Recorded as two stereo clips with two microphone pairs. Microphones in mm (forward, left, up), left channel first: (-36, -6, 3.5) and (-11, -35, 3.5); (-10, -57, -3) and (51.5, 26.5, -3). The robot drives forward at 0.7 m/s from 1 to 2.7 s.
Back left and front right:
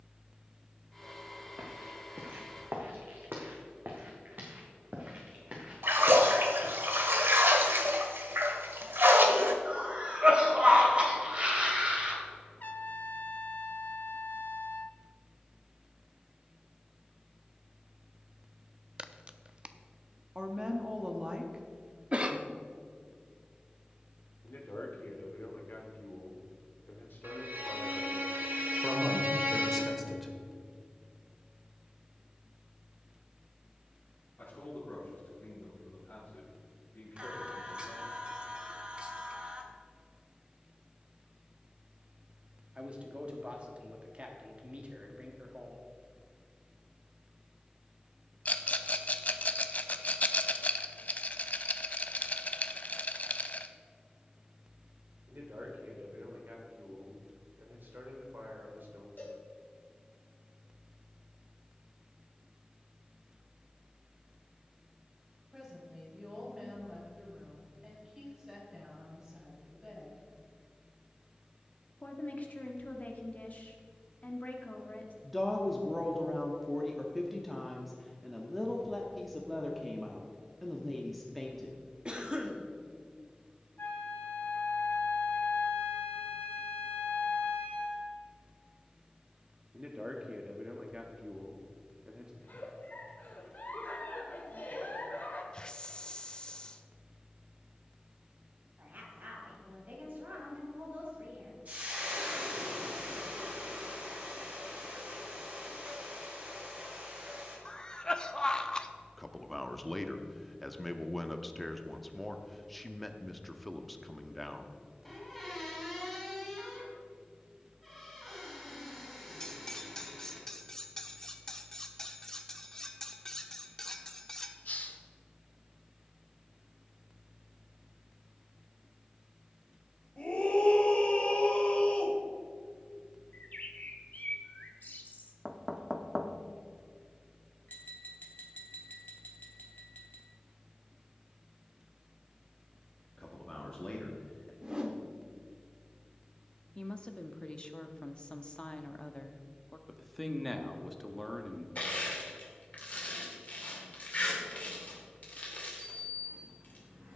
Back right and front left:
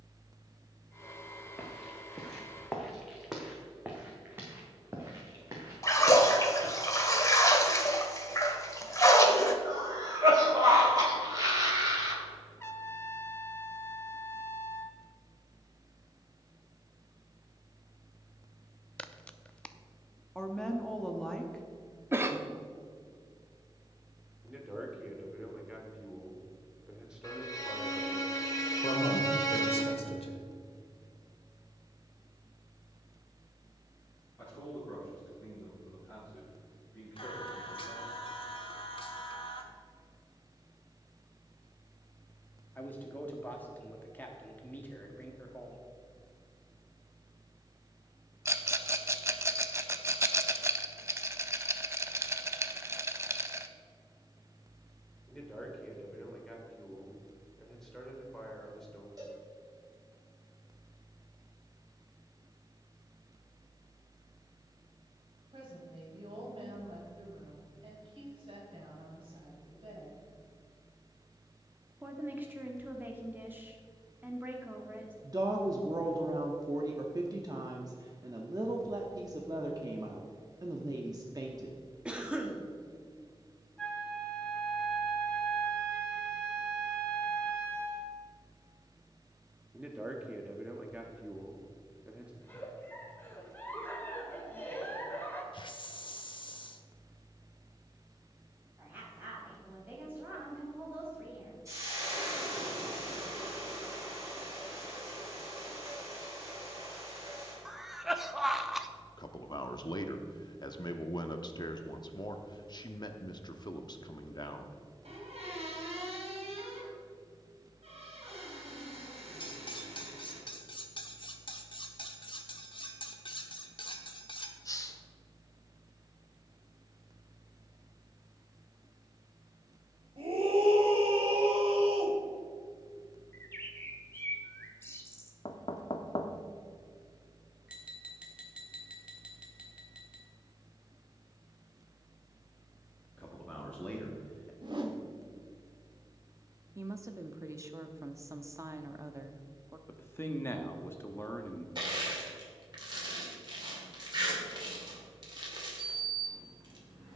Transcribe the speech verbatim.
Are men all alike? In the dark, he had a wheel and got fuel, and then started the fire. For a moment, they discussed it. I told the brushes to clean them for the passage, being careful not to stop. I was to go to Boston with the captain to meet her and bring her home. In the dark, he had a wheel and got fuel, and then started the fire on the stove. Presently, the old man left the room, and Keith sat down on the side of the bed. Pour the mixture into a baking dish and break over it. Dog was whirled around forty or fifty times, and a little flat piece of leather came out, and the ladies fainted. In the dark, he had evidently got fuel, and then... Perhaps I'll make them a big and strong to hold those fritters. A couple of hours later, as Mabel went upstairs once more, she met Mister Phillips coming down. Later. He must have been pretty sure from some sign or other. But the thing now was to learn and...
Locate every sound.
1.6 s footsteps: 45° right, 3 m; by 6.7 s 5° left, 3.5 m
5.8 s a splash: 65° right, 1.0 m
9.7 s a cough: straight ahead, 3.5 m
12.6 s a trumpet: 170° left, 0.6 m
19.0 s a crack: 60° right, 0.5 m
20.4 s a woman speaking: 50° right, 1.0 m
22.1 s a cough: 5° right, 0.8 m
24.4 s a man speaking: 135° left, 1.9 m
27.2 s a violin: 70° right, 1.4 m
28.8 s a man speaking: 135° right, 1.8 m
34.4 s a man speaking: 160° left, 4.5 m
37.2 s singing: 105° right, 1.2 m
42.8 s a man speaking: 65° right, 1.3 m
48.5 s a rattle: 110° left, 0.6 m
55.3 s a man speaking: 40° right, 2.5 m
59.2 s a cowbell: 105° left, 3.5 m
65.5 s a woman speaking: 15° left, 3 m
72.0 s a woman speaking: 115° left, 1.4 m
75.2 s a woman speaking: 40° left, 0.9 m
82.0 s a cough: 15° right, 1.3 m
83.8 s a flute: 155° left, 1.5 m
89.7 s a man speaking: 15° right, 0.9 m
92.4 s a giggle: 165° left, 1.4 m
95.5 s a hiss: 165° right, 0.6 m
98.8 s a woman speaking: 15° right, 3.5 m
101.7 s frying: 5° right, 4 m
107.7 s a cough: 140° left, 0.5 m
109.2 s a man speaking: 140° right, 0.8 m
115.0 s a squeak: 45° left, 3 m
119.4 s cutlery clinking: 155° right, 0.8 m
124.7 s a hiss: straight behind, 0.7 m
130.2 s a scream: 75° left, 2 m
133.3 s a bird: 170° left, 1.0 m
135.4 s knocking: 130° right, 0.7 m
137.7 s tapping: 130° left, 1.4 m
143.2 s a man speaking: 170° left, 1.3 m
144.6 s a whoosh: 15° left, 0.9 m
146.8 s a woman speaking: 90° left, 0.7 m
149.9 s a man speaking: 140° right, 0.9 m
151.8 s crushing: 90° left, 2.5 m
155.8 s a sliding door: 30° right, 4 m